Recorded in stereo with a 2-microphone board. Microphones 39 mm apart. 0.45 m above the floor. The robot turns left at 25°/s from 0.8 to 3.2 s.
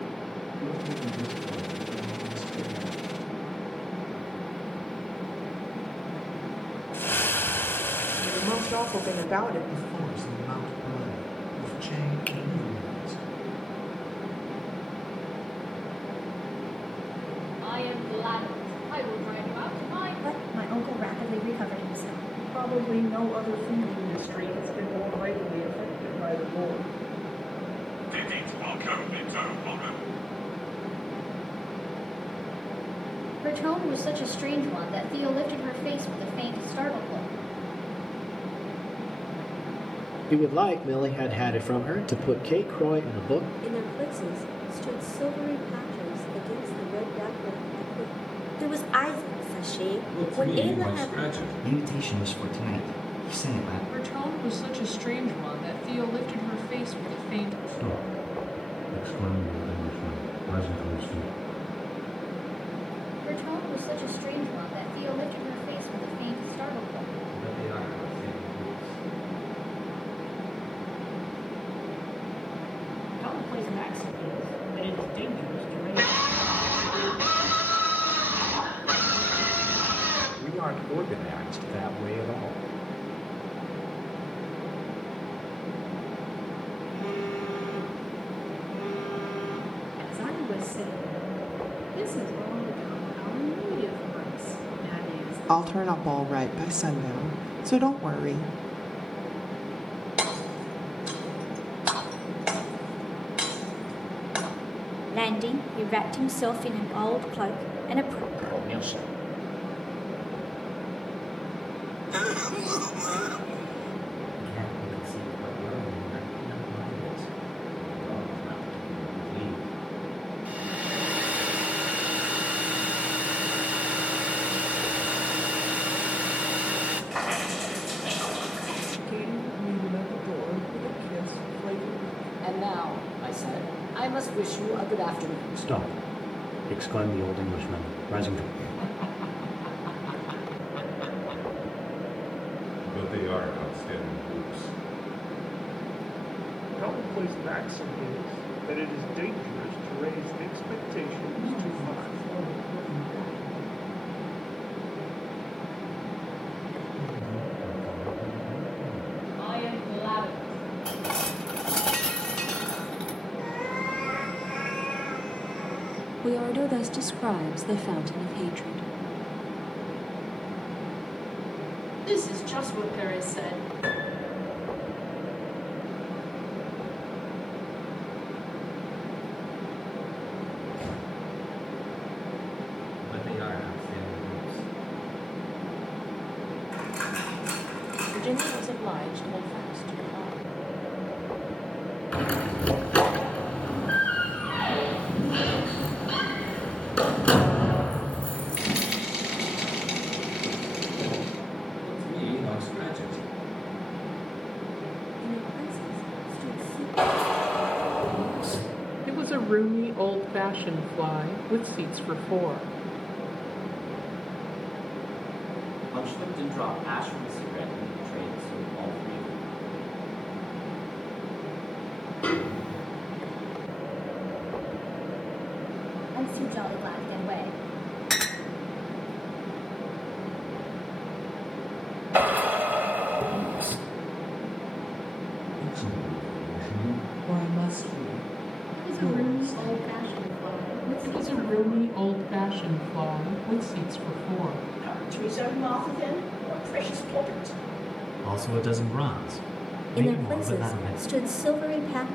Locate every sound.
0.6 s a man speaking: 35° left, 5 m; by 2.9 s 15° right, 5 m
6.9 s a splash: 75° left (ahead or behind), 0.6 m
8.2 s a woman speaking: 25° right (ahead or behind), 1.6 m
9.7 s a man speaking: 10° left (ahead or behind), 4 m
12.3 s a finger snap: 35° left (ahead or behind), 1.4 m
17.6 s a woman speaking: 40° right (ahead or behind), 2 m
20.2 s a woman speaking: 65° right (ahead or behind), 2.5 m
22.5 s a woman speaking: 40° right (ahead or behind), 2.5 m
28.1 s whispering: 55° right (ahead or behind), 2 m
33.4 s a woman speaking: 50° right (ahead or behind), 2.5 m
40.3 s a man speaking: 20° left (ahead or behind), 0.7 m
43.6 s a woman speaking: 5° left (ahead or behind), 1.0 m
48.6 s a woman speaking: 15° left (ahead or behind), 1.3 m
50.1 s a man speaking: centre (ahead or behind), 5.5 m
51.6 s a man speaking: 15° left (ahead or behind), 3.5 m
53.9 s a woman speaking: 15° right (ahead or behind), 2 m
57.7 s a man speaking: 30° left (ahead or behind), 4 m
63.2 s a woman speaking: 65° right (ahead or behind), 2 m
67.3 s a man speaking: 15° left (ahead or behind), 6.5 m
73.1 s a man speaking: 35° left (ahead or behind), 2.5 m
76.0 s a scream: 65° right (ahead or behind), 3.5 m
80.4 s a man speaking: 20° right (ahead or behind), 1.3 m
86.9 s a phone buzzing: 10° left (ahead or behind), 5.5 m
90.0 s a woman speaking: 75° right (ahead or behind), 5 m
95.5 s a woman speaking: 20° right (ahead or behind), 0.7 m
100.2 s hammering: 40° right (ahead or behind), 3 m
105.1 s a woman speaking: centre (ahead or behind), 1.0 m
108.3 s a man speaking: 35° right (ahead or behind), 1.6 m
112.1 s a cough: 25° right (ahead or behind), 0.8 m
114.4 s a man speaking: centre (ahead or behind), 6.5 m
120.5 s a hair dryer: 40° right (ahead or behind), 1.5 m
127.1 s dripping: 5° right (ahead or behind), 1.1 m
129.1 s a woman speaking: 50° right (ahead or behind), 1.9 m
132.4 s a man speaking: 20° right (ahead or behind), 1.2 m
135.6 s a man speaking: 25° right (ahead or behind), 1.2 m
138.6 s laughter: 30° left (ahead or behind), 3.5 m
142.8 s a man speaking: 10° left (ahead or behind), 7 m
146.7 s a man speaking: 35° right (ahead or behind), 1.1 m
151.3 s a woman speaking: 20° left (ahead or behind), 6.5 m
156.9 s a man speaking: 30° left (ahead or behind), 3 m
159.4 s a woman speaking: 25° left (ahead or behind), 2.5 m
160.8 s dishes clattering: 15° left (ahead or behind), 1.7 m
163.4 s a cat meowing: 20° left (ahead or behind), 5.5 m
166.2 s a woman speaking: 15° right (ahead or behind), 0.7 m
172.1 s a woman speaking: 15° left (ahead or behind), 3 m
173.8 s a piano: 55° right (ahead or behind), 2.5 m
180.8 s a gunshot: 30° left (ahead or behind), 8 m
183.0 s a man speaking: 30° left (ahead or behind), 6 m
186.7 s a dropped coin: 15° left (ahead or behind), 5.5 m
188.1 s a woman speaking: 20° right (ahead or behind), 1.5 m
192.1 s a door slam: 30° left (ahead or behind), 4.5 m
198.6 s frying: 5° right (ahead or behind), 6 m
201.8 s a man speaking: 10° right (ahead or behind), 5.5 m
205.2 s a woman speaking: 75° right (ahead or behind), 5 m
207.0 s a drill: 5° left (ahead or behind), 8 m
209.1 s a woman speaking: 45° right (ahead or behind), 1.0 m
215.9 s a man speaking: 15° right (ahead or behind), 5.5 m
222.2 s a snare drum: 35° left (ahead or behind), 0.9 m
226.1 s a woman speaking: 70° right (ahead or behind), 2.5 m
228.1 s a clink: 10° left (ahead or behind), 0.8 m
232.2 s a drill: 60° right (ahead or behind), 1.4 m
235.6 s a man speaking: centre (ahead or behind), 6.5 m
237.3 s a woman speaking: 55° right (ahead or behind), 1.7 m
238.8 s a woman speaking: 70° right (ahead or behind), 5 m
241.0 s a woman speaking: 25° right (ahead or behind), 3.5 m
244.8 s a woman speaking: centre (ahead or behind), 7.5 m
248.2 s a man speaking: 20° right (ahead or behind), 2.5 m
250.0 s a woman speaking: 10° right (ahead or behind), 1.1 m